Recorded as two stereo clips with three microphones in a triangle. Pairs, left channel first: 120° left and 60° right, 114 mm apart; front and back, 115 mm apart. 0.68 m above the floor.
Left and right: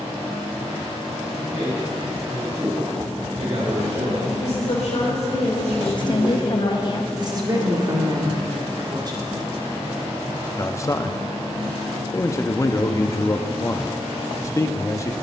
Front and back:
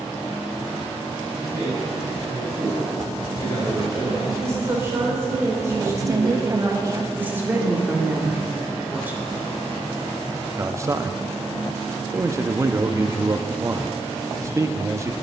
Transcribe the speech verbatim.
This is a short stay extended from our This is ready for you. Outside. Going to the window, he drew up the blind, speaking as he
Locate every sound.
1.5 s a man speaking: 55° right, 4.5 m
4.4 s a woman speaking: 115° left, 3 m
5.8 s a woman speaking: 135° left, 1.0 m
7.1 s a woman speaking: 110° right, 1.8 m
10.6 s a man speaking: 150° left, 0.6 m